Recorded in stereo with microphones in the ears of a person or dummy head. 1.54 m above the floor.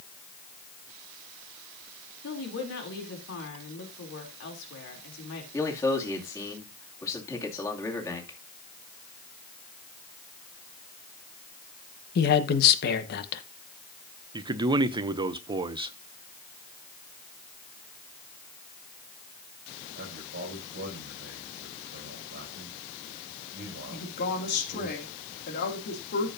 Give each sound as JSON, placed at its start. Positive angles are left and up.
{"t": 2.2, "sound": "a woman speaking", "side_deg": 75, "distance_m": 3.0}
{"t": 5.5, "sound": "a man speaking", "side_deg": 15, "distance_m": 2.5}
{"t": 12.2, "sound": "a man speaking", "side_deg": 55, "distance_m": 1.2}
{"t": 14.3, "sound": "a man speaking", "side_deg": -25, "distance_m": 0.6}
{"t": 19.9, "sound": "a man speaking", "side_deg": -50, "distance_m": 5.5}
{"t": 23.9, "sound": "a woman speaking", "side_deg": 60, "distance_m": 2.5}